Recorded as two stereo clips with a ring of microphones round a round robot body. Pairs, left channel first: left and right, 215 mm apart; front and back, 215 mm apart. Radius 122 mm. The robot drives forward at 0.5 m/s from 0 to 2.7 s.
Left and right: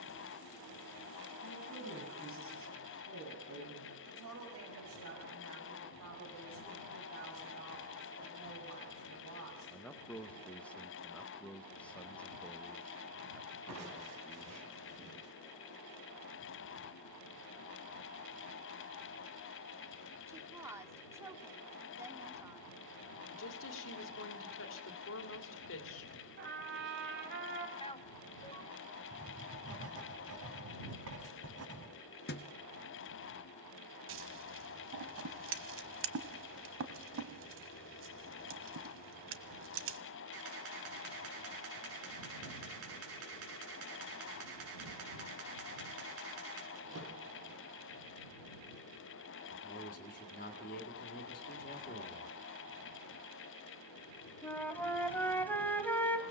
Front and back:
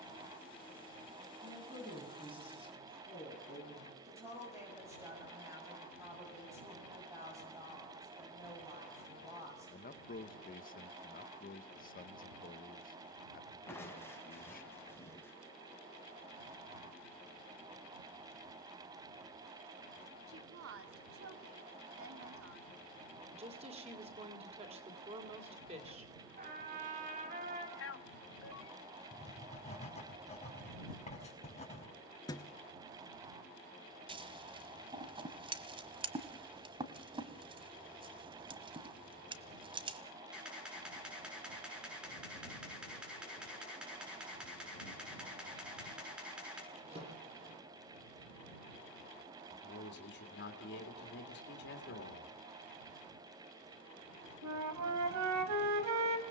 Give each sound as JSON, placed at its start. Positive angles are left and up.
{"t": 1.4, "sound": "a woman speaking", "azimuth_deg": -110, "distance_m": 8.0}
{"t": 4.1, "sound": "a woman speaking", "azimuth_deg": -105, "distance_m": 6.5}
{"t": 9.7, "sound": "a man speaking", "azimuth_deg": 10, "distance_m": 1.1}
{"t": 13.7, "sound": "crushing", "azimuth_deg": -80, "distance_m": 4.0}
{"t": 20.3, "sound": "a woman speaking", "azimuth_deg": -165, "distance_m": 2.0}
{"t": 23.3, "sound": "a woman speaking", "azimuth_deg": 115, "distance_m": 2.5}
{"t": 26.4, "sound": "a trumpet", "azimuth_deg": -130, "distance_m": 4.5}
{"t": 27.8, "sound": "a man speaking", "azimuth_deg": 25, "distance_m": 1.0}
{"t": 29.1, "sound": "writing", "azimuth_deg": -60, "distance_m": 5.5}
{"t": 32.3, "sound": "a thud", "azimuth_deg": 70, "distance_m": 1.0}
{"t": 34.1, "sound": "scissors", "azimuth_deg": -115, "distance_m": 1.4}
{"t": 40.3, "sound": "a camera shutter", "azimuth_deg": -95, "distance_m": 7.5}
{"t": 46.8, "sound": "a drawer", "azimuth_deg": -120, "distance_m": 9.0}
{"t": 49.5, "sound": "a man speaking", "azimuth_deg": 40, "distance_m": 2.0}
{"t": 54.4, "sound": "a flute", "azimuth_deg": 170, "distance_m": 1.8}